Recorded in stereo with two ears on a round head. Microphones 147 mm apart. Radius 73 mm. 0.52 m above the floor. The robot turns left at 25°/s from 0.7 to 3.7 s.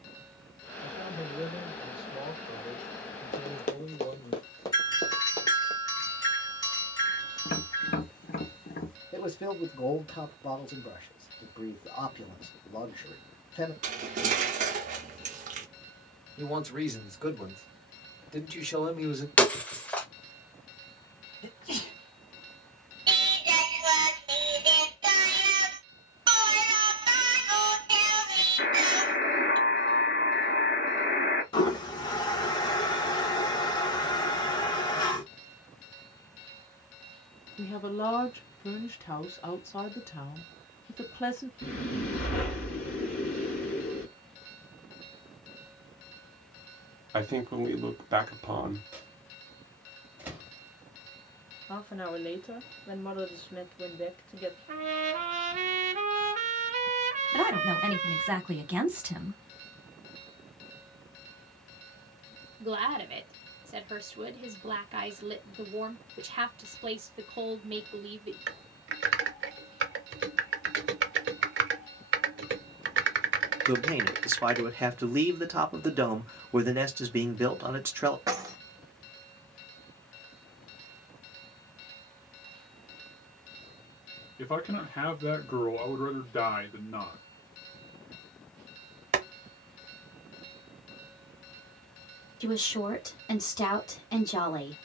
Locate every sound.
0.8 s a man speaking: 140° right, 1.9 m; by 4.3 s 150° left, 1.9 m
3.3 s running footsteps: 55° left (ahead or behind), 0.8 m; by 5.7 s centre (ahead or behind), 1.2 m
4.7 s a doorbell: 25° left (ahead or behind), 1.8 m
7.5 s tapping: 55° left (ahead or behind), 0.8 m
9.1 s a man speaking: 30° left (ahead or behind), 1.2 m
13.8 s cutlery clinking: 50° right (ahead or behind), 0.5 m
16.4 s a man speaking: 5° left (ahead or behind), 1.5 m
19.4 s breaking glass: 10° left (ahead or behind), 0.6 m
21.4 s a sneeze: 40° left (ahead or behind), 2 m
23.1 s singing: 25° right (ahead or behind), 0.6 m
28.6 s a buzzer: 70° left (ahead or behind), 1.7 m
31.5 s a toilet flushing: 25° left (ahead or behind), 0.8 m
37.6 s a woman speaking: 15° left (ahead or behind), 1.0 m
41.6 s a whoosh: 50° left (ahead or behind), 1.7 m
47.1 s a man speaking: 25° right (ahead or behind), 0.8 m
48.9 s a microwave: 10° right (ahead or behind), 1.0 m
51.7 s a woman speaking: 10° left (ahead or behind), 0.7 m
54.7 s a trumpet: 45° right (ahead or behind), 0.6 m
57.3 s a woman speaking: 10° right (ahead or behind), 0.9 m
62.6 s a woman speaking: 35° right (ahead or behind), 0.9 m
68.5 s typing on a keyboard: 75° right (ahead or behind), 0.6 m
73.7 s a man speaking: 15° right (ahead or behind), 0.7 m
78.3 s keys jangling: 20° right (ahead or behind), 0.6 m
84.4 s a man speaking: 20° left (ahead or behind), 0.8 m
89.1 s boiling: 45° right (ahead or behind), 0.7 m
92.4 s a woman speaking: 20° left (ahead or behind), 1.4 m